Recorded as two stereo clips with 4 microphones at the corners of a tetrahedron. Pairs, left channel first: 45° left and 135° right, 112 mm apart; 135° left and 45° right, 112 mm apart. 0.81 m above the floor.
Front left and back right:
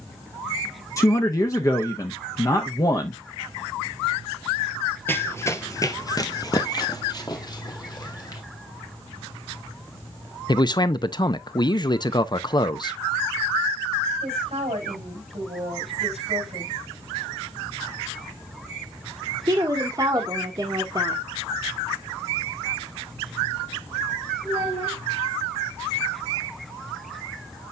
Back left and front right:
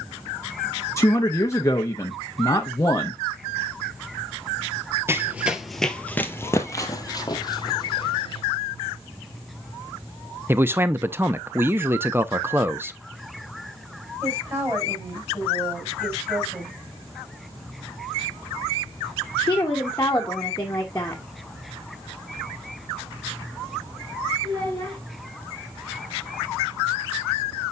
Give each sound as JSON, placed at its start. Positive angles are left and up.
{"t": 1.0, "sound": "a man speaking", "azimuth_deg": 90, "distance_m": 0.7}
{"t": 5.1, "sound": "running footsteps", "azimuth_deg": -5, "distance_m": 0.8}
{"t": 10.5, "sound": "a man speaking", "azimuth_deg": 15, "distance_m": 0.6}
{"t": 14.2, "sound": "a woman speaking", "azimuth_deg": -115, "distance_m": 5.0}
{"t": 19.5, "sound": "a woman speaking", "azimuth_deg": -165, "distance_m": 1.2}
{"t": 24.4, "sound": "a child speaking", "azimuth_deg": -90, "distance_m": 4.5}